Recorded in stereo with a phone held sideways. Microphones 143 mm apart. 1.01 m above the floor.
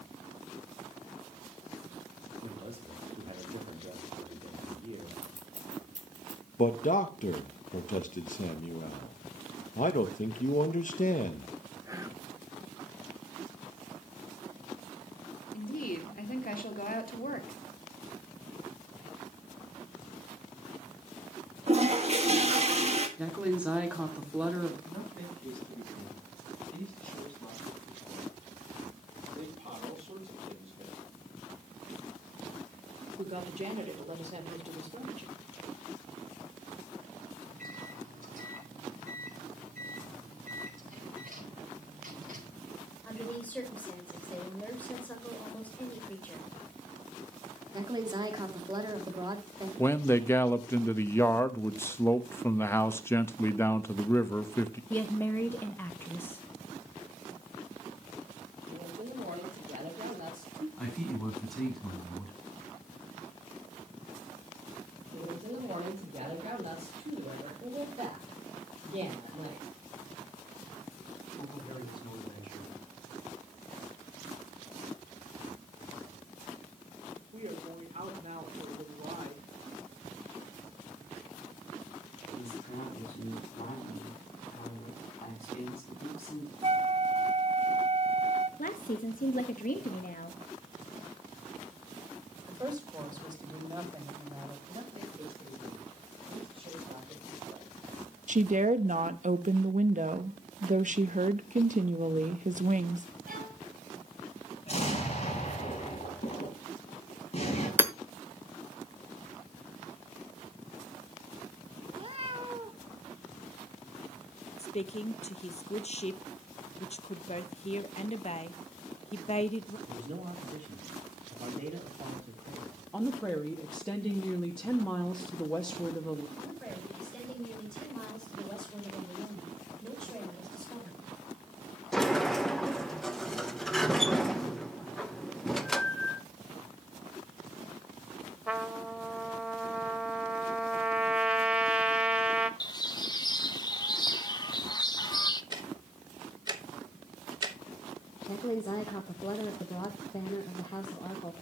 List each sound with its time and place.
2.4 s a man speaking: 45° right (ahead or behind), 3 m
5.2 s scissors: 55° right (ahead or behind), 2.5 m
6.6 s a man speaking: 65° left (ahead or behind), 0.9 m
11.8 s whispering: 25° right (ahead or behind), 0.6 m
15.5 s a woman speaking: 85° left, 2 m
21.7 s a toilet flushing: 50° right (ahead or behind), 1.5 m
23.2 s a woman speaking: 10° right (ahead or behind), 2 m
24.8 s a man speaking: 10° left (ahead or behind), 8.5 m
29.4 s a man speaking: 50° right (ahead or behind), 5 m
33.2 s a woman speaking: 50° right (ahead or behind), 3 m
37.5 s a microwave: 70° right (ahead or behind), 5 m
43.0 s a woman speaking: 10° left (ahead or behind), 4.5 m
47.7 s a woman speaking: 30° right (ahead or behind), 1.7 m
49.8 s a man speaking: 15° left (ahead or behind), 0.8 m
54.9 s a woman speaking: 15° left (ahead or behind), 1.0 m
58.7 s a man speaking: 65° right (ahead or behind), 5 m
60.8 s a man speaking: 5° left (ahead or behind), 7.5 m
65.1 s a man speaking: 50° right (ahead or behind), 4 m
71.4 s a man speaking: 35° left (ahead or behind), 7.5 m
77.3 s a woman speaking: 50° right (ahead or behind), 3 m
82.3 s a man speaking: 50° left (ahead or behind), 6.5 m
86.6 s a flute: 45° right (ahead or behind), 0.6 m
88.6 s a woman speaking: 75° left (ahead or behind), 1.1 m
92.5 s a woman speaking: 30° right (ahead or behind), 4.5 m
94.7 s a man speaking: 40° right (ahead or behind), 5 m
98.3 s a woman speaking: 60° right (ahead or behind), 0.9 m
103.3 s a violin: 80° right, 5 m
104.7 s an explosion: 50° left (ahead or behind), 4.5 m
107.8 s hammering: 15° right (ahead or behind), 1.1 m
111.9 s a cat meowing: 40° right (ahead or behind), 1.4 m
114.6 s a woman speaking: 50° left (ahead or behind), 0.8 m
119.9 s a man speaking: 65° right (ahead or behind), 3 m
122.9 s a woman speaking: 5° left (ahead or behind), 1.2 m
126.4 s a woman speaking: 5° left (ahead or behind), 7.5 m
131.9 s a sliding door: 5° left (ahead or behind), 0.9 m
138.5 s a trumpet: 5° right (ahead or behind), 0.8 m
142.6 s a bird: 30° left (ahead or behind), 0.5 m
145.5 s ticking: 30° right (ahead or behind), 1.1 m
148.3 s a woman speaking: 30° left (ahead or behind), 1.4 m